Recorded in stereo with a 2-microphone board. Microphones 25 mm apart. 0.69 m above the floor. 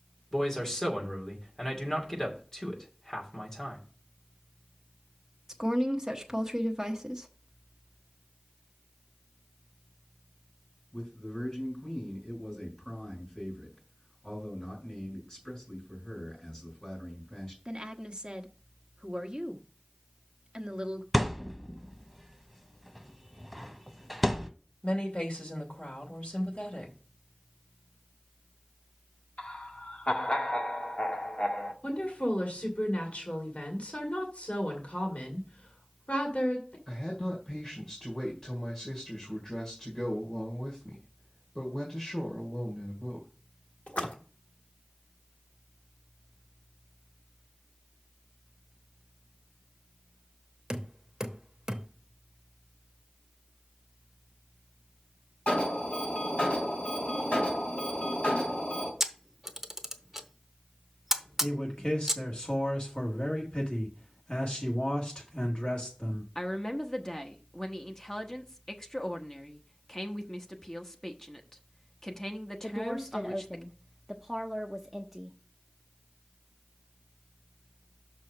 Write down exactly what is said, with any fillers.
Boys are so unruly, and I do not get up to it half my time. Scorning such paltry devices. With the Virgin Queen, it was a prime favorite, although not named expressly for her as the flattering fashion. Then Agnes said, "Who are you?" And the little... Many faces in the crowd were sympathetic. Wonderful or supernatural events are not so uncommon. Rather... I had not patience to wait till my sisters were dressed to go along with me, but went ashore alone in a boat. He would kiss their sores for very pity as she washed and dressed them. I remember the day when the Intelligence Extraordinary came with Mister Peel's speech in it, containing the, the terms on which the... the parlor was empty.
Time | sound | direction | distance
0.3 | a man speaking | 20° left (ahead or behind) | 2.5 m
5.5 | a woman speaking | 15° right (ahead or behind) | 1.1 m
10.9 | a man speaking | 30° left (ahead or behind) | 5 m
17.6 | a woman speaking | 35° right (ahead or behind) | 1.0 m
21.1 | a thud | centre (ahead or behind) | 0.8 m
24.8 | a woman speaking | 70° left (ahead or behind) | 2.5 m
29.4 | laughter | 50° left (ahead or behind) | 1.6 m
31.8 | a woman speaking | 65° left (ahead or behind) | 2 m
36.9 | a man speaking | 25° left (ahead or behind) | 2 m
43.9 | a splash | 70° left (ahead or behind) | 1.4 m
50.7 | knocking | 25° right (ahead or behind) | 0.9 m
55.5 | an alarm | 65° left (ahead or behind) | 3.5 m
59.0 | a camera shutter | 15° right (ahead or behind) | 0.8 m
61.4 | a man speaking | 50° left (ahead or behind) | 1.7 m
66.3 | a woman speaking | 20° left (ahead or behind) | 0.9 m
72.6 | a woman speaking | centre (ahead or behind) | 0.8 m